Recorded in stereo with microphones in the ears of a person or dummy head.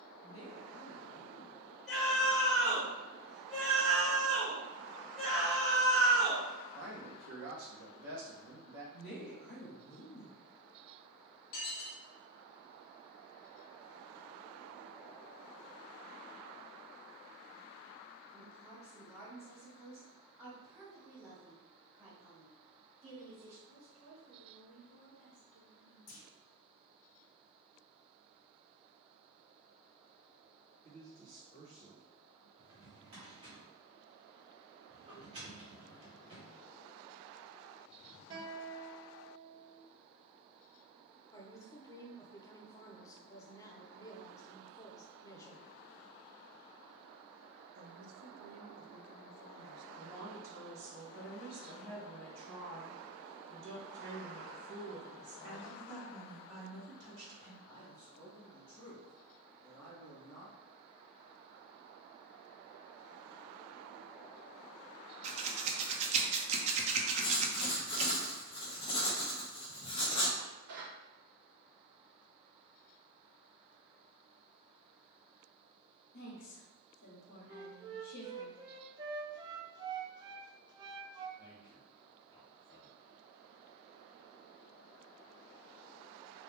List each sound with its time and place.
0.2 s a woman speaking: 20° left (ahead or behind), 0.7 m
1.9 s a scream: 5° right (ahead or behind), 1.0 m
6.8 s a man speaking: 70° right (ahead or behind), 1.1 m
8.9 s a woman speaking: 65° left (ahead or behind), 1.2 m
11.5 s dishes clattering: 60° left (ahead or behind), 0.9 m
18.3 s a woman speaking: 10° right (ahead or behind), 1.5 m
23.7 s a woman speaking: 70° right (ahead or behind), 1.3 m
26.1 s a clunk: 50° left (ahead or behind), 1.2 m
30.8 s a man speaking: 45° right (ahead or behind), 1.4 m
32.6 s a drawer: 30° right (ahead or behind), 1.4 m
38.3 s a guitar: 25° right (ahead or behind), 1.1 m
41.3 s a woman speaking: 20° left (ahead or behind), 0.7 m
47.8 s a woman speaking: 50° right (ahead or behind), 0.7 m
50.0 s a woman speaking: 75° right (ahead or behind), 1.9 m
55.4 s a woman speaking: 70° right (ahead or behind), 1.8 m
57.6 s a man speaking: 15° left (ahead or behind), 1.5 m
65.2 s scissors: 35° right (ahead or behind), 0.7 m
67.2 s writing: 20° left (ahead or behind), 0.6 m
70.4 s dishes clattering: 55° right (ahead or behind), 0.9 m
76.1 s a woman speaking: 50° left (ahead or behind), 1.0 m
77.5 s a flute: 25° right (ahead or behind), 0.5 m
81.4 s a man speaking: 20° left (ahead or behind), 0.8 m